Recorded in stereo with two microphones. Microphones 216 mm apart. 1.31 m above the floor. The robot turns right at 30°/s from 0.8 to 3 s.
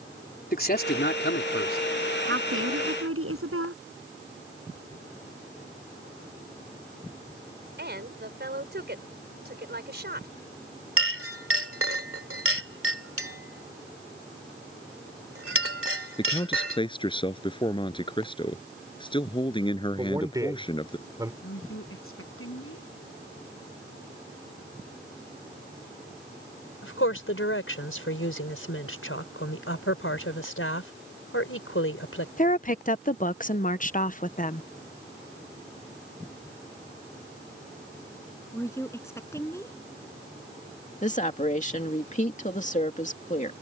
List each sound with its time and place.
0.5 s a man speaking: 45° left; by 1.8 s 75° left
2.2 s a woman speaking: 60° right (ahead or behind); by 3.8 s 80° right
7.8 s a woman speaking: 50° right (ahead or behind)
11.0 s a clink: 80° right
16.2 s a man speaking: 20° left (ahead or behind)
20.0 s a man speaking: 15° right (ahead or behind)
21.4 s a woman speaking: 75° left (ahead or behind)
26.8 s a woman speaking: 70° left (ahead or behind)
32.4 s a woman speaking: 35° left (ahead or behind)
38.5 s a woman speaking: 10° left (ahead or behind)
41.0 s a woman speaking: 35° left (ahead or behind)